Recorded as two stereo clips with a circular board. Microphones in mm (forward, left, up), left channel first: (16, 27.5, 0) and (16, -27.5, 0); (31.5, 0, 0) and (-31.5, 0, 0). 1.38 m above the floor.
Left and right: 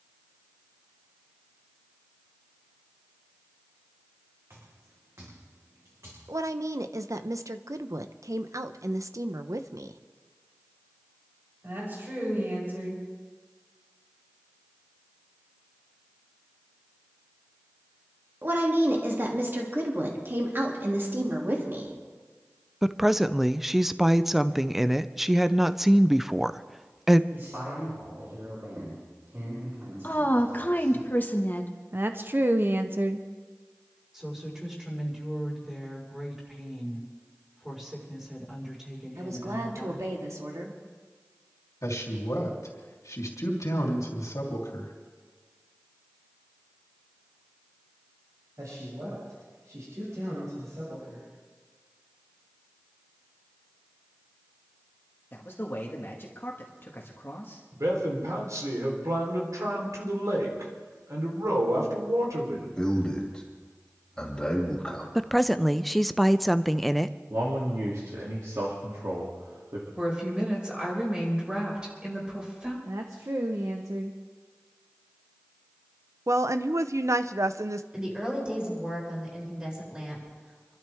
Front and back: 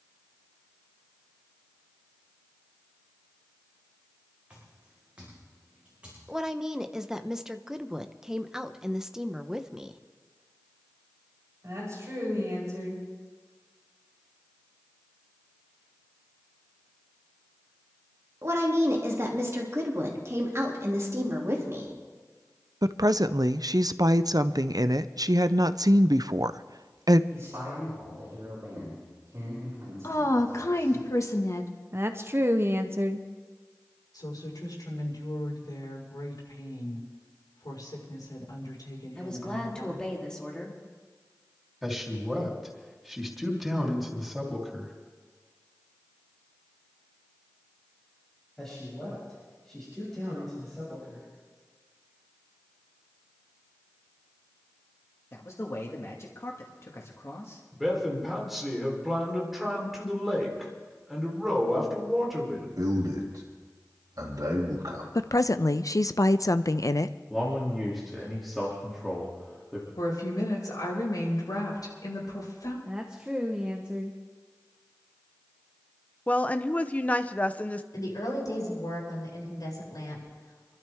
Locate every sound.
4.5 s footsteps: 110° right, 7 m
6.3 s a woman speaking: 100° right, 0.8 m
11.6 s a woman speaking: 140° right, 8.5 m
18.4 s a woman speaking: 135° right, 2.5 m
22.8 s a woman speaking: 175° right, 0.5 m
27.3 s a man speaking: 135° right, 7 m
30.0 s a woman speaking: 35° left, 1.6 m
31.9 s a woman speaking: 135° right, 0.8 m
34.1 s a woman speaking: 10° right, 5 m
39.1 s a woman speaking: 80° right, 3 m
41.8 s a man speaking: 90° left, 3.5 m
48.6 s a man speaking: 85° right, 7.5 m
55.3 s a man speaking: 40° left, 1.7 m
57.7 s a man speaking: 95° right, 3.5 m
62.8 s a man speaking: 165° left, 2.5 m
65.2 s a woman speaking: straight ahead, 0.6 m
67.3 s a man speaking: 90° right, 2.5 m
70.0 s a woman speaking: 20° right, 5.5 m
72.8 s a woman speaking: 105° right, 1.1 m
76.3 s a woman speaking: 70° right, 0.7 m
77.9 s a woman speaking: 20° right, 7 m